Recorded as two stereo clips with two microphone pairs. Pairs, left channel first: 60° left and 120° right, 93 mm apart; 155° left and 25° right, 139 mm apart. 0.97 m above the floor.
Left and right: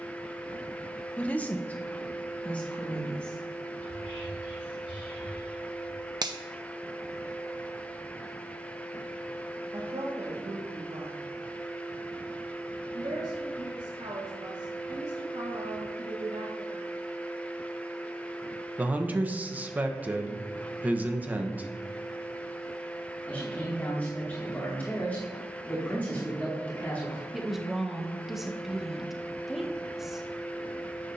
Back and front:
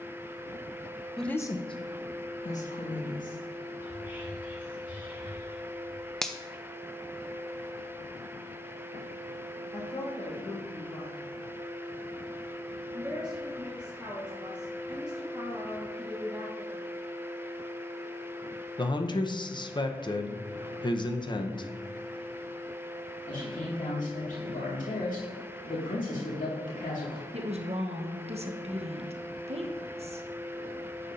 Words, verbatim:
What is it? Asked Cornelius. I thought that it would be fine. There's only this tower to us, and Mister Carlyle repeated it out there. The hunters suspected his intent. Well, she came down the steps of the garden terrace. The princess looked up at the castle. It was wrong, disobedient, faithless.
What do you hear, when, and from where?
1.2 s a woman speaking: 55° left, 0.7 m; by 3.4 s 135° left, 2 m
3.8 s whispering: 100° right, 1.8 m
6.2 s a finger snap: 115° right, 0.7 m
9.7 s a woman speaking: 145° right, 1.8 m
12.9 s a woman speaking: 105° right, 2 m
18.8 s a man speaking: 175° left, 0.8 m
23.3 s a man speaking: 130° left, 2 m
27.3 s a woman speaking: 30° right, 1.0 m